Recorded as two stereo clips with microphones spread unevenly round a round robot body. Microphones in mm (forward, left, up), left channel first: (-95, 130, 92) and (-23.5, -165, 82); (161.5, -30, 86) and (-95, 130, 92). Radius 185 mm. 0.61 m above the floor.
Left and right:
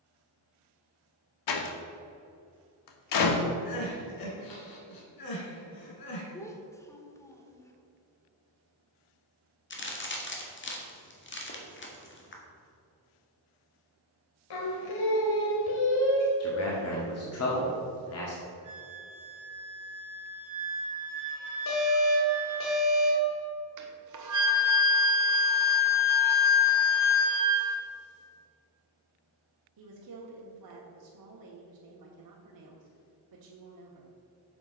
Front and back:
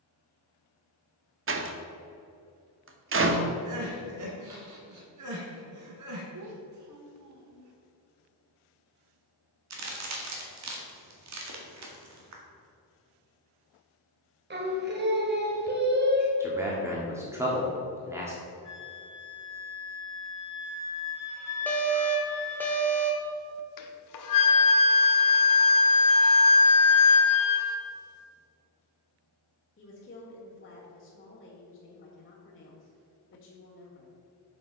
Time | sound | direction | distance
1.5 | a door slam | 100° left | 1.0 m
3.6 | crying | 120° left | 2.0 m
6.3 | a child speaking | 175° right | 1.3 m
9.7 | a crack | 150° left | 1.8 m
14.5 | singing | 90° left | 1.4 m
16.4 | a man speaking | 65° left | 1.8 m
18.6 | a flute | 125° right | 2.5 m
21.7 | an alarm | 50° left | 1.7 m
23.8 | a flute | 45° right | 1.1 m
29.8 | a woman speaking | 90° right | 1.5 m